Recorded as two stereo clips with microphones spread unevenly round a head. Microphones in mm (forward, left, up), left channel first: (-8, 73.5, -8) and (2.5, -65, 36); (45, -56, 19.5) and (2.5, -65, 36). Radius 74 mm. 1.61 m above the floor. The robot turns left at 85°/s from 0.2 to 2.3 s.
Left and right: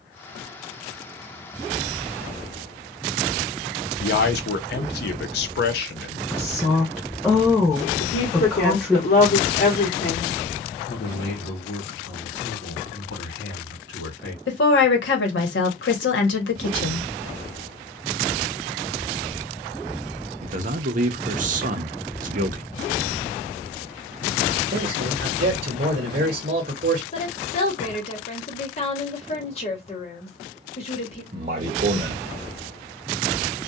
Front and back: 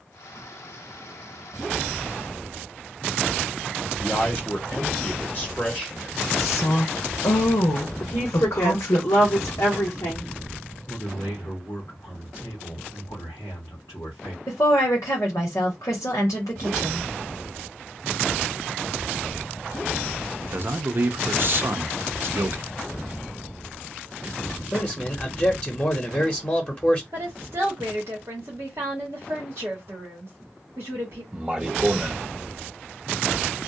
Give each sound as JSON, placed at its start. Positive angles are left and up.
{"t": 4.0, "sound": "a man speaking", "azimuth_deg": 80, "distance_m": 0.6}
{"t": 6.3, "sound": "a woman speaking", "azimuth_deg": -5, "distance_m": 0.7}
{"t": 8.0, "sound": "a woman speaking", "azimuth_deg": 55, "distance_m": 0.8}
{"t": 10.9, "sound": "a man speaking", "azimuth_deg": 80, "distance_m": 0.8}
{"t": 14.5, "sound": "a woman speaking", "azimuth_deg": 80, "distance_m": 1.0}
{"t": 20.4, "sound": "a man speaking", "azimuth_deg": -125, "distance_m": 0.6}
{"t": 24.7, "sound": "a man speaking", "azimuth_deg": -55, "distance_m": 0.8}
{"t": 27.1, "sound": "a woman speaking", "azimuth_deg": 140, "distance_m": 1.1}
{"t": 31.3, "sound": "a man speaking", "azimuth_deg": -110, "distance_m": 0.6}